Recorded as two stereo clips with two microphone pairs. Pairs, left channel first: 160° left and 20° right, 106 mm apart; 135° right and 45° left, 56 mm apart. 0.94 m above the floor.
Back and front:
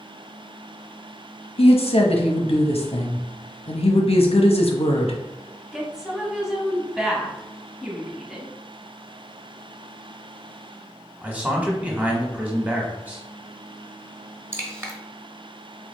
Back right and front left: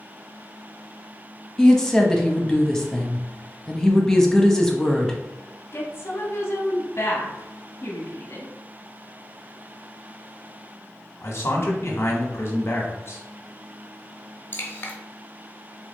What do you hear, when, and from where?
1.6 s a woman speaking: 150° left, 0.8 m
5.7 s a woman speaking: 105° right, 1.0 m
11.2 s a man speaking: 95° right, 1.1 m
14.5 s dripping: 85° right, 1.1 m